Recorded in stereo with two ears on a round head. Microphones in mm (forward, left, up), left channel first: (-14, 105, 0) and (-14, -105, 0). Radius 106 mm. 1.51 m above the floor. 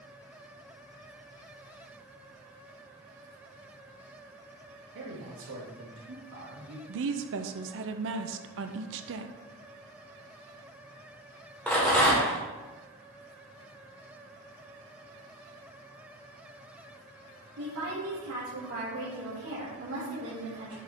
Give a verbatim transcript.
These vessels had a mast on each deck. We find these cats require great deal of care unless they live in the country.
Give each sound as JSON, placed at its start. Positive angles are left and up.
{"t": 5.0, "sound": "a man speaking", "side_deg": -60, "distance_m": 2.5}
{"t": 6.9, "sound": "a woman speaking", "side_deg": -55, "distance_m": 0.6}
{"t": 11.7, "sound": "a rattle", "side_deg": 5, "distance_m": 3.0}
{"t": 17.6, "sound": "a woman speaking", "side_deg": -70, "distance_m": 3.5}